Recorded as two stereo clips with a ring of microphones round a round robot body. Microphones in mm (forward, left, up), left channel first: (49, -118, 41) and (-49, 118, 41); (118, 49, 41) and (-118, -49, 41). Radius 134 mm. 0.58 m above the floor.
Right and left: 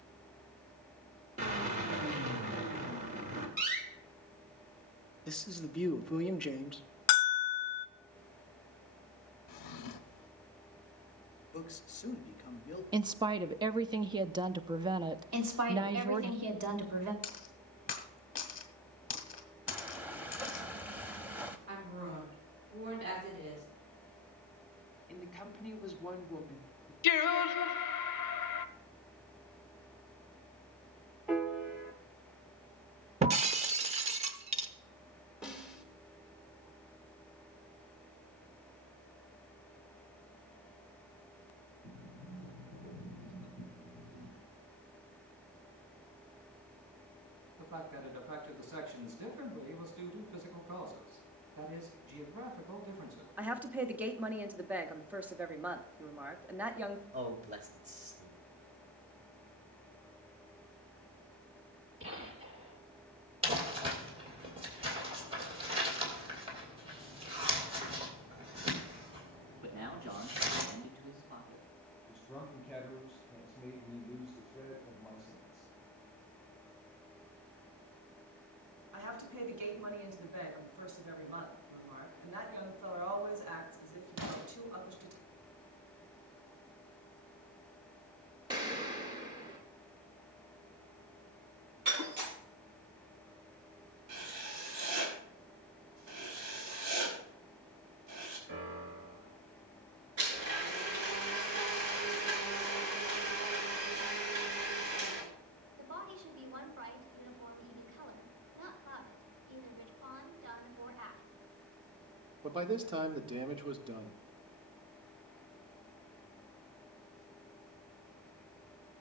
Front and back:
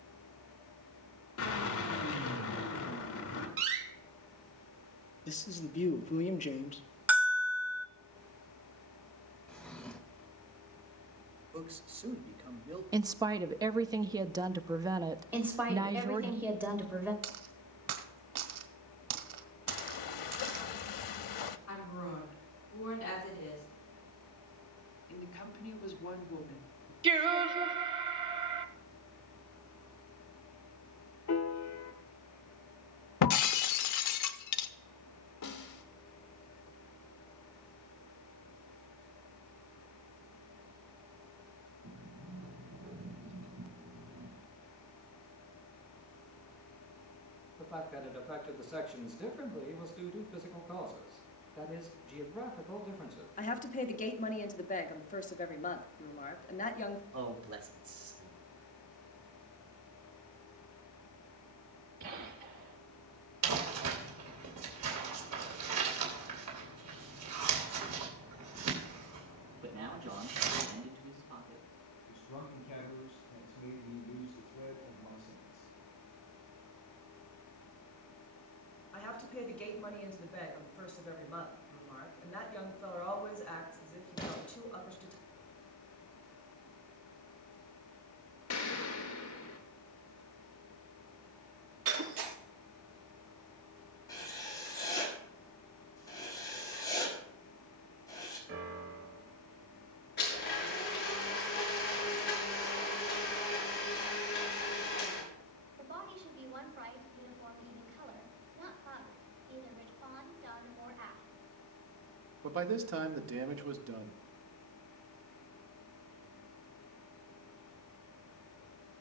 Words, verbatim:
This is the view of William James. Books soon become built. In spite of everything he had done to prevent it. In spite of everything he had done to prevent it. I'm ruined, ruined as it is. In the company was one woman. The fact that it affected the sections differently was due to physical causes. That is, geographical differences. I have to pay the gate money into the bank on the first of every month, he remarked, and that young... Oh, bless it. But now John put his hand into his pocket. It's drunken cabbers, and it's made me lose the thread of my sentence. I have to pay the gate money into the bank on the first of every month, he remarked, and that young feller always acts as if he felt too uppish to... The body should be one bright, uniform, even color, not clouded, either rich fawn, dun, or ash. But by this time, the damage was done.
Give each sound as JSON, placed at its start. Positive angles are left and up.
{"t": 1.4, "sound": "a drill", "azimuth_deg": 50, "distance_m": 2.0}
{"t": 3.6, "sound": "a door slam", "azimuth_deg": 170, "distance_m": 2.0}
{"t": 5.3, "sound": "a man speaking", "azimuth_deg": 15, "distance_m": 0.8}
{"t": 7.1, "sound": "a bell", "azimuth_deg": -75, "distance_m": 0.5}
{"t": 9.5, "sound": "a drawer", "azimuth_deg": -65, "distance_m": 0.6}
{"t": 11.5, "sound": "a man speaking", "azimuth_deg": -105, "distance_m": 1.2}
{"t": 12.9, "sound": "a woman speaking", "azimuth_deg": 155, "distance_m": 0.6}
{"t": 15.3, "sound": "a woman speaking", "azimuth_deg": 120, "distance_m": 2.5}
{"t": 17.2, "sound": "a dropped coin", "azimuth_deg": -130, "distance_m": 1.5}
{"t": 19.7, "sound": "breathing", "azimuth_deg": 30, "distance_m": 0.7}
{"t": 21.7, "sound": "a woman speaking", "azimuth_deg": 60, "distance_m": 7.0}
{"t": 25.1, "sound": "a woman speaking", "azimuth_deg": 20, "distance_m": 1.9}
{"t": 27.0, "sound": "singing", "azimuth_deg": -85, "distance_m": 0.6}
{"t": 31.3, "sound": "a piano", "azimuth_deg": 25, "distance_m": 1.3}
{"t": 33.2, "sound": "breaking glass", "azimuth_deg": 45, "distance_m": 0.8}
{"t": 35.4, "sound": "a snare drum", "azimuth_deg": 25, "distance_m": 1.3}
{"t": 41.8, "sound": "a sliding door", "azimuth_deg": 175, "distance_m": 5.0}
{"t": 47.6, "sound": "a man speaking", "azimuth_deg": 115, "distance_m": 5.5}
{"t": 53.4, "sound": "a woman speaking", "azimuth_deg": 35, "distance_m": 1.1}
{"t": 57.1, "sound": "a man speaking", "azimuth_deg": 175, "distance_m": 3.5}
{"t": 62.0, "sound": "a gunshot", "azimuth_deg": 180, "distance_m": 6.5}
{"t": 63.4, "sound": "crumpling", "azimuth_deg": 180, "distance_m": 3.5}
{"t": 69.6, "sound": "a man speaking", "azimuth_deg": 170, "distance_m": 6.5}
{"t": 72.1, "sound": "a man speaking", "azimuth_deg": 25, "distance_m": 3.0}
{"t": 78.9, "sound": "a woman speaking", "azimuth_deg": 110, "distance_m": 5.5}
{"t": 84.2, "sound": "an explosion", "azimuth_deg": 100, "distance_m": 4.0}
{"t": 88.5, "sound": "an explosion", "azimuth_deg": 40, "distance_m": 2.0}
{"t": 91.8, "sound": "breaking glass", "azimuth_deg": 160, "distance_m": 6.5}
{"t": 94.1, "sound": "writing", "azimuth_deg": 100, "distance_m": 4.0}
{"t": 98.5, "sound": "a piano", "azimuth_deg": 160, "distance_m": 4.0}
{"t": 100.2, "sound": "a blender", "azimuth_deg": 75, "distance_m": 6.5}
{"t": 105.8, "sound": "a woman speaking", "azimuth_deg": 150, "distance_m": 2.5}
{"t": 112.4, "sound": "a man speaking", "azimuth_deg": 180, "distance_m": 1.4}